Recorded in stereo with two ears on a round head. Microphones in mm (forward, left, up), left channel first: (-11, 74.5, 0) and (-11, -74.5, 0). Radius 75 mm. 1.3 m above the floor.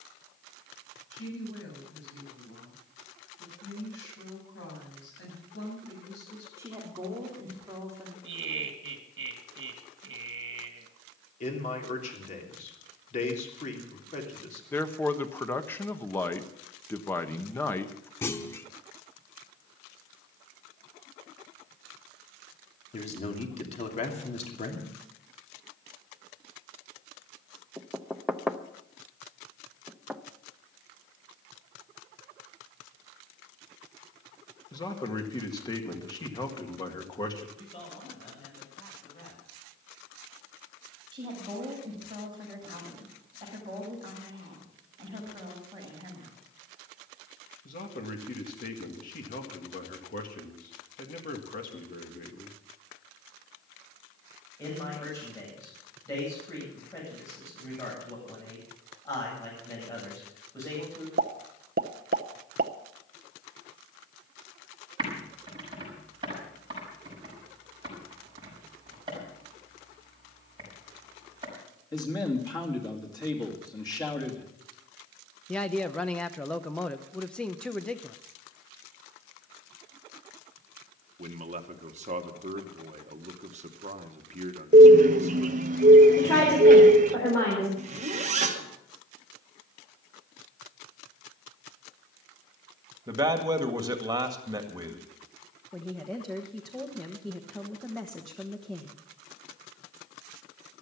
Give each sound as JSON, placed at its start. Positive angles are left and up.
{"t": 1.1, "sound": "a woman speaking", "side_deg": 85, "distance_m": 8.0}
{"t": 6.6, "sound": "a woman speaking", "side_deg": -20, "distance_m": 3.5}
{"t": 8.2, "sound": "laughter", "side_deg": -75, "distance_m": 2.5}
{"t": 11.4, "sound": "a man speaking", "side_deg": 45, "distance_m": 3.0}
{"t": 14.7, "sound": "a man speaking", "side_deg": 15, "distance_m": 1.1}
{"t": 18.2, "sound": "a clunk", "side_deg": 15, "distance_m": 1.0}
{"t": 22.9, "sound": "a man speaking", "side_deg": 45, "distance_m": 2.5}
{"t": 27.8, "sound": "knocking", "side_deg": -5, "distance_m": 0.7}
{"t": 34.7, "sound": "a man speaking", "side_deg": 25, "distance_m": 2.0}
{"t": 37.5, "sound": "a man speaking", "side_deg": 30, "distance_m": 8.0}
{"t": 41.1, "sound": "a woman speaking", "side_deg": -25, "distance_m": 6.0}
{"t": 47.6, "sound": "a man speaking", "side_deg": 55, "distance_m": 2.0}
{"t": 54.6, "sound": "a man speaking", "side_deg": 20, "distance_m": 9.0}
{"t": 61.2, "sound": "a pop", "side_deg": -60, "distance_m": 0.8}
{"t": 65.0, "sound": "typing on a keyboard", "side_deg": -30, "distance_m": 6.0}
{"t": 71.9, "sound": "a man speaking", "side_deg": 25, "distance_m": 3.0}
{"t": 75.5, "sound": "a man speaking", "side_deg": 5, "distance_m": 0.7}
{"t": 81.2, "sound": "a man speaking", "side_deg": -45, "distance_m": 1.3}
{"t": 84.7, "sound": "a bird", "side_deg": -50, "distance_m": 0.8}
{"t": 86.2, "sound": "a woman speaking", "side_deg": 15, "distance_m": 4.0}
{"t": 87.8, "sound": "a zipper", "side_deg": -45, "distance_m": 1.2}
{"t": 93.1, "sound": "a man speaking", "side_deg": -25, "distance_m": 1.8}
{"t": 95.7, "sound": "a woman speaking", "side_deg": 5, "distance_m": 1.3}